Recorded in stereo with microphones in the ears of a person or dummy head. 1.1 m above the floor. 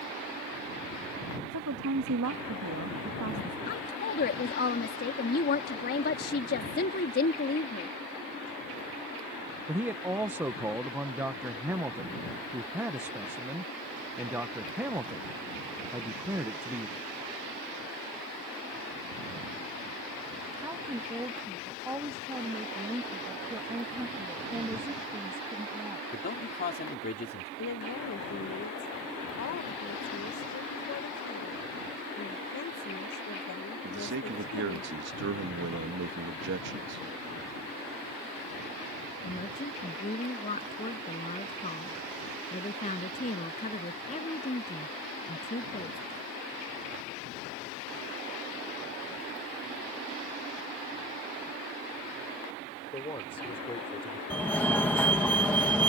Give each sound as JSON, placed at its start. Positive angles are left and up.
{"t": 1.5, "sound": "a woman speaking", "side_deg": -80}
{"t": 3.7, "sound": "a woman speaking", "side_deg": 45}
{"t": 9.7, "sound": "a man speaking", "side_deg": -10}
{"t": 20.6, "sound": "a woman speaking", "side_deg": -5}
{"t": 26.1, "sound": "a man speaking", "side_deg": 45}
{"t": 27.6, "sound": "a woman speaking", "side_deg": 55}
{"t": 33.8, "sound": "a man speaking", "side_deg": -55}
{"t": 39.2, "sound": "a woman speaking", "side_deg": 30}
{"t": 52.9, "sound": "a man speaking", "side_deg": 20}
{"t": 54.3, "sound": "a fire alarm", "side_deg": 5}